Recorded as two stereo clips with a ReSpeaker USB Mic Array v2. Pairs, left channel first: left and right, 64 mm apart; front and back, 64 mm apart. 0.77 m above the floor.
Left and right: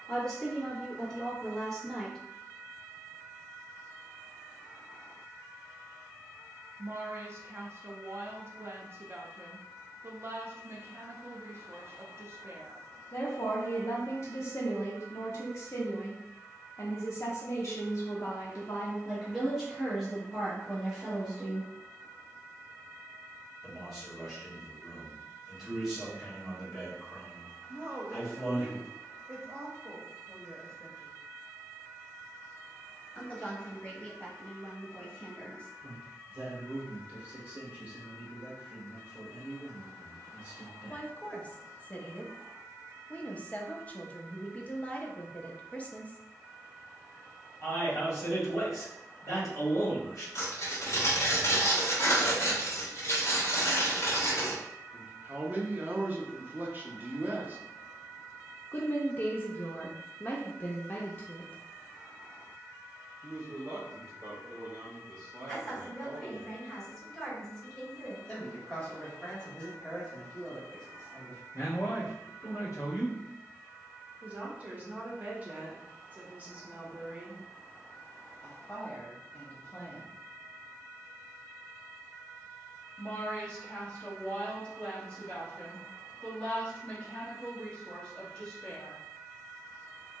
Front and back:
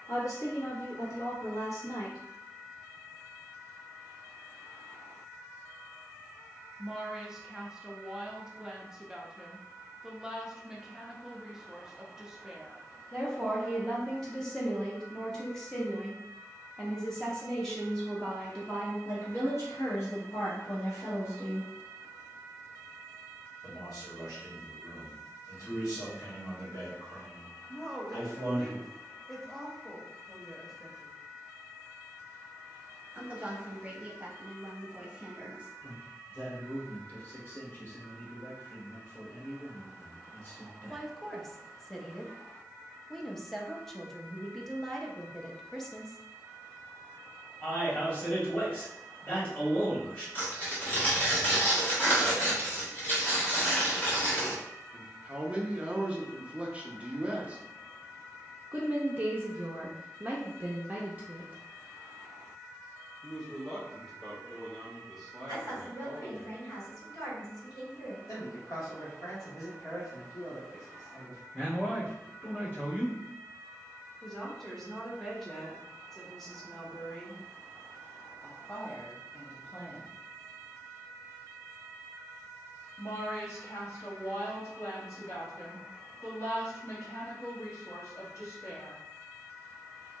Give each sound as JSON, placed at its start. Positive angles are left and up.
{"t": 0.1, "sound": "a woman speaking", "azimuth_deg": 10, "distance_m": 1.4}
{"t": 6.8, "sound": "a woman speaking", "azimuth_deg": -105, "distance_m": 0.5}
{"t": 13.1, "sound": "a woman speaking", "azimuth_deg": 80, "distance_m": 0.7}
{"t": 19.1, "sound": "a woman speaking", "azimuth_deg": -5, "distance_m": 1.3}
{"t": 23.6, "sound": "a man speaking", "azimuth_deg": 0, "distance_m": 1.8}
{"t": 27.7, "sound": "a woman speaking", "azimuth_deg": -90, "distance_m": 0.9}
{"t": 33.1, "sound": "a woman speaking", "azimuth_deg": 135, "distance_m": 1.1}
{"t": 35.8, "sound": "a man speaking", "azimuth_deg": -40, "distance_m": 1.3}
{"t": 40.9, "sound": "a woman speaking", "azimuth_deg": 85, "distance_m": 0.5}
{"t": 47.6, "sound": "a man speaking", "azimuth_deg": 65, "distance_m": 1.9}
{"t": 50.4, "sound": "tearing paper", "azimuth_deg": 55, "distance_m": 1.1}
{"t": 54.9, "sound": "a man speaking", "azimuth_deg": -125, "distance_m": 0.6}
{"t": 58.7, "sound": "a woman speaking", "azimuth_deg": 130, "distance_m": 0.5}
{"t": 63.2, "sound": "a man speaking", "azimuth_deg": -70, "distance_m": 1.0}
{"t": 65.5, "sound": "a woman speaking", "azimuth_deg": 10, "distance_m": 1.9}
{"t": 68.3, "sound": "a man speaking", "azimuth_deg": 15, "distance_m": 1.6}
{"t": 71.5, "sound": "a man speaking", "azimuth_deg": 60, "distance_m": 1.2}
{"t": 74.2, "sound": "a woman speaking", "azimuth_deg": -80, "distance_m": 0.9}
{"t": 78.4, "sound": "a woman speaking", "azimuth_deg": 45, "distance_m": 0.9}
{"t": 83.0, "sound": "a woman speaking", "azimuth_deg": 25, "distance_m": 1.8}